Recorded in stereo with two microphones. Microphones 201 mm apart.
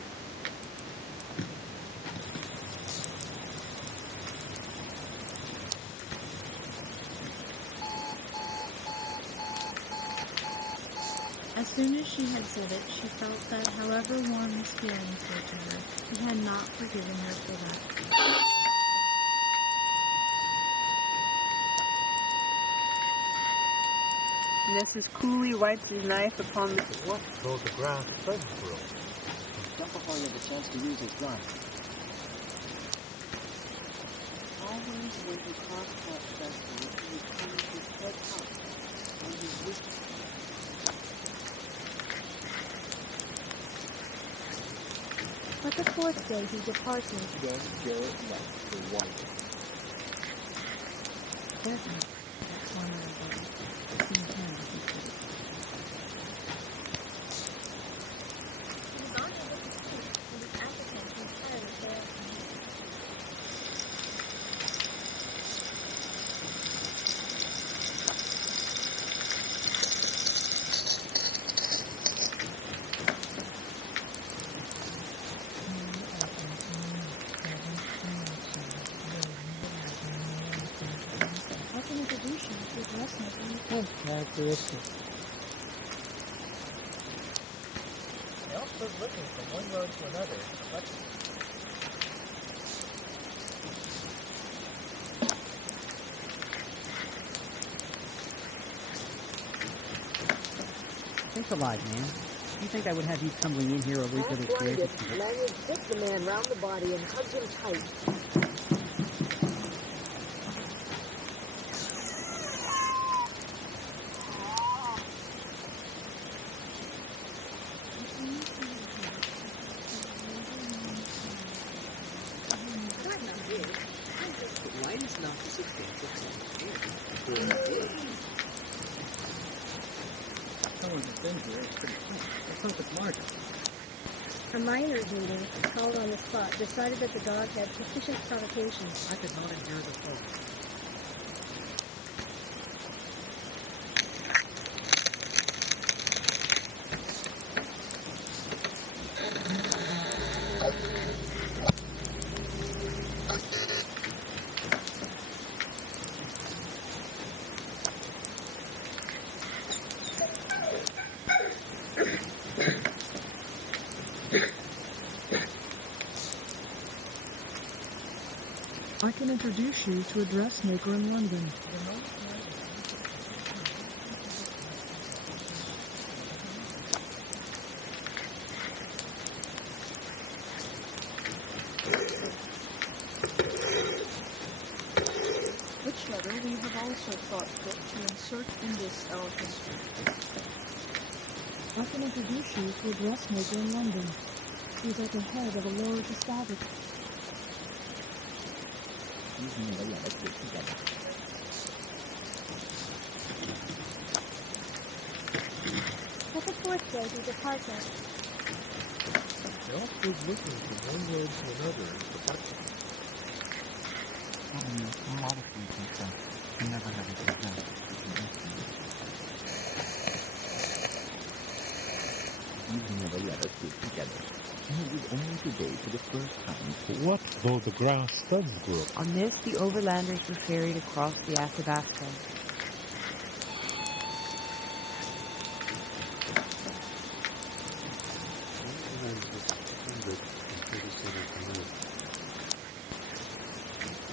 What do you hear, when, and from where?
1.4 s a running tap: 80° left
7.8 s an alarm clock: 20° left (ahead or behind)
11.6 s a woman speaking: 85° left
18.1 s a violin: 20° left (ahead or behind)
24.7 s a woman speaking: 10° right (ahead or behind)
26.9 s a man speaking: 10° right (ahead or behind)
29.8 s a man speaking: 25° left (ahead or behind)
34.6 s a woman speaking: 20° left (ahead or behind)
45.6 s a woman speaking: 15° left (ahead or behind)
47.4 s a man speaking: 35° right (ahead or behind)
51.6 s a woman speaking: 80° left
54.1 s a finger snap: 5° left (ahead or behind)
58.9 s a woman speaking: 75° left (ahead or behind)
63.4 s frying: 75° left (ahead or behind)
69.8 s footsteps: 60° right (ahead or behind); by 72.5 s 35° right (ahead or behind)
75.7 s a woman speaking: 65° left (ahead or behind)
81.7 s a woman speaking: 35° left (ahead or behind)
83.7 s a man speaking: 25° left (ahead or behind)
88.5 s a man speaking: centre (ahead or behind)
95.2 s a snare drum: 30° right (ahead or behind)
101.3 s a man speaking: 10° left (ahead or behind)
104.2 s a woman speaking: 20° right (ahead or behind)
108.1 s knocking: 15° left (ahead or behind)
112.6 s a cat meowing: 20° right (ahead or behind)
118.0 s a woman speaking: 30° left (ahead or behind)
123.0 s a woman speaking: 65° left (ahead or behind)
124.6 s a man speaking: 55° left (ahead or behind)
127.3 s breathing: 45° left (ahead or behind)
130.7 s a man speaking: 85° right
134.5 s a woman speaking: 60° left (ahead or behind)
139.1 s a man speaking: 60° left (ahead or behind)
144.0 s a crack: 60° left (ahead or behind)
146.9 s a squeak: 55° right (ahead or behind)
150.2 s scissors: 20° left (ahead or behind)
153.5 s a buzzer: 20° left (ahead or behind)
159.7 s a dog barking: 70° left (ahead or behind)
166.0 s a finger snap: 70° right (ahead or behind)
169.0 s a woman speaking: 70° right (ahead or behind)
171.7 s a woman speaking: 80° left
181.9 s dishes clattering: 70° left (ahead or behind)
185.8 s a woman speaking: centre (ahead or behind)
191.8 s a woman speaking: 35° right (ahead or behind)
199.3 s a man speaking: 35° right (ahead or behind)
201.0 s a flute: 75° right (ahead or behind)
203.2 s a rattle: 75° right (ahead or behind)
206.3 s a woman speaking: 15° left (ahead or behind)
209.7 s a man speaking: 60° left (ahead or behind)
214.5 s a man speaking: 10° left (ahead or behind)
219.5 s a whoosh: 50° left (ahead or behind)
222.6 s a man speaking: 5° right (ahead or behind)
226.9 s a man speaking: 40° right (ahead or behind)
229.0 s a woman speaking: 10° right (ahead or behind)
233.5 s a violin: 30° right (ahead or behind)
238.6 s a man speaking: 60° left (ahead or behind)